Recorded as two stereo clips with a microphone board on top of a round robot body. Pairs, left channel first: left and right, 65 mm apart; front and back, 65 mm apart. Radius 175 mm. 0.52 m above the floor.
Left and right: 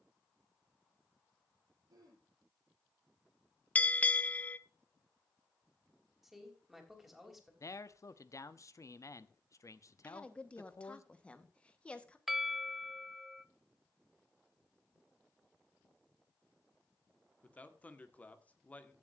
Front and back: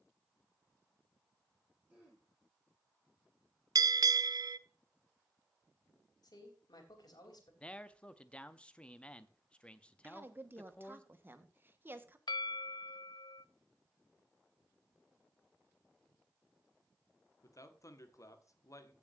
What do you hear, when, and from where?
1.9 s throat clearing: 110° right, 6.5 m
3.8 s a bell: 160° left, 0.5 m
6.2 s a man speaking: straight ahead, 3.5 m
7.6 s a man speaking: 70° left, 1.0 m
10.0 s a woman speaking: 150° left, 1.4 m
12.3 s a bell: straight ahead, 0.5 m
17.4 s a man speaking: 25° left, 1.7 m